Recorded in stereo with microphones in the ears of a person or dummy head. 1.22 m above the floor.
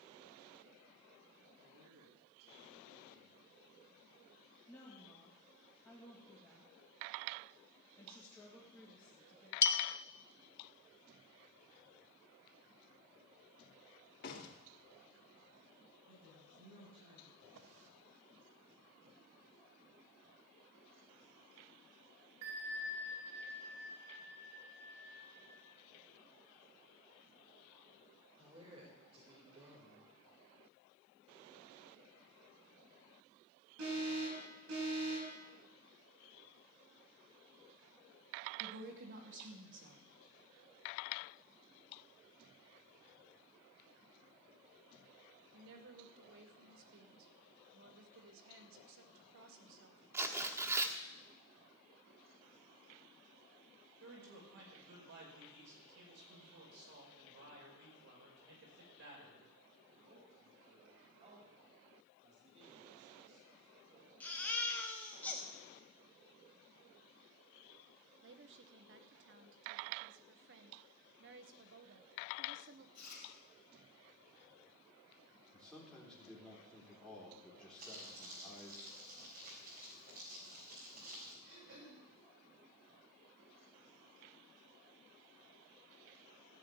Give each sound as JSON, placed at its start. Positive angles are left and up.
{"t": 1.6, "sound": "a man speaking", "side_deg": -75, "distance_m": 3.5}
{"t": 4.7, "sound": "a woman speaking", "side_deg": 10, "distance_m": 2.0}
{"t": 9.6, "sound": "a bell", "side_deg": 15, "distance_m": 0.9}
{"t": 14.2, "sound": "a door slam", "side_deg": 60, "distance_m": 2.5}
{"t": 16.1, "sound": "a woman speaking", "side_deg": -85, "distance_m": 7.0}
{"t": 17.4, "sound": "a drawer", "side_deg": -75, "distance_m": 1.5}
{"t": 22.4, "sound": "a bell", "side_deg": -75, "distance_m": 1.3}
{"t": 28.4, "sound": "a man speaking", "side_deg": -20, "distance_m": 4.5}
{"t": 33.8, "sound": "an alarm", "side_deg": -80, "distance_m": 8.0}
{"t": 38.6, "sound": "a woman speaking", "side_deg": -55, "distance_m": 2.5}
{"t": 45.5, "sound": "a woman speaking", "side_deg": -75, "distance_m": 2.0}
{"t": 50.1, "sound": "tearing paper", "side_deg": -15, "distance_m": 1.2}
{"t": 54.0, "sound": "a man speaking", "side_deg": -60, "distance_m": 5.0}
{"t": 59.9, "sound": "a man speaking", "side_deg": -30, "distance_m": 4.5}
{"t": 64.2, "sound": "a baby crying", "side_deg": 15, "distance_m": 1.3}
{"t": 68.2, "sound": "a woman speaking", "side_deg": -55, "distance_m": 1.0}
{"t": 73.0, "sound": "chewing", "side_deg": 50, "distance_m": 4.0}
{"t": 75.5, "sound": "a man speaking", "side_deg": 10, "distance_m": 3.5}
{"t": 77.8, "sound": "crumpling", "side_deg": -50, "distance_m": 4.0}
{"t": 81.4, "sound": "throat clearing", "side_deg": -60, "distance_m": 6.5}